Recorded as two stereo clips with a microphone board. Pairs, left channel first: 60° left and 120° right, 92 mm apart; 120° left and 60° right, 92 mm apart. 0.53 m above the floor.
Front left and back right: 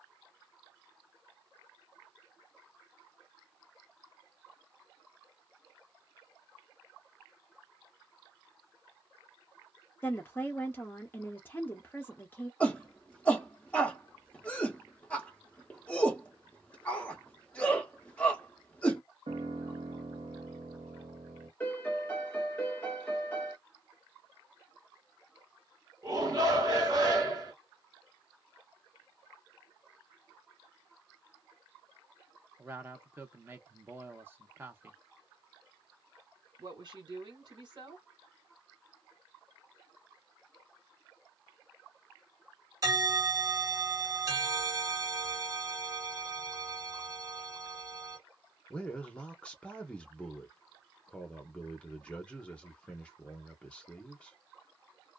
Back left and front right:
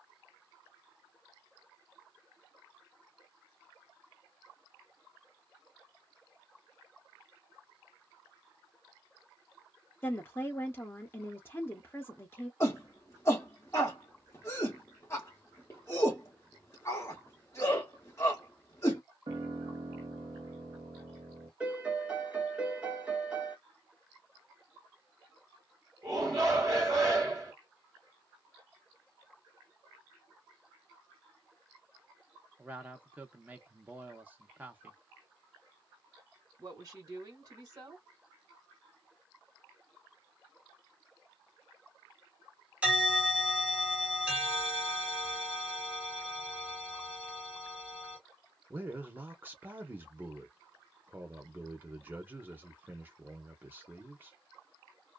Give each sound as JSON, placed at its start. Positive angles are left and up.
{"t": 10.0, "sound": "a woman speaking", "azimuth_deg": 95, "distance_m": 0.6}
{"t": 12.6, "sound": "a shout", "azimuth_deg": 120, "distance_m": 0.7}
{"t": 19.3, "sound": "a piano", "azimuth_deg": -95, "distance_m": 1.0}
{"t": 21.6, "sound": "a piano", "azimuth_deg": 5, "distance_m": 1.5}
{"t": 26.0, "sound": "a shout", "azimuth_deg": -100, "distance_m": 1.8}
{"t": 32.6, "sound": "a man speaking", "azimuth_deg": -100, "distance_m": 0.7}
{"t": 36.6, "sound": "a woman speaking", "azimuth_deg": -100, "distance_m": 1.7}
{"t": 42.8, "sound": "a bell", "azimuth_deg": -130, "distance_m": 1.6}
{"t": 48.7, "sound": "a man speaking", "azimuth_deg": -10, "distance_m": 0.7}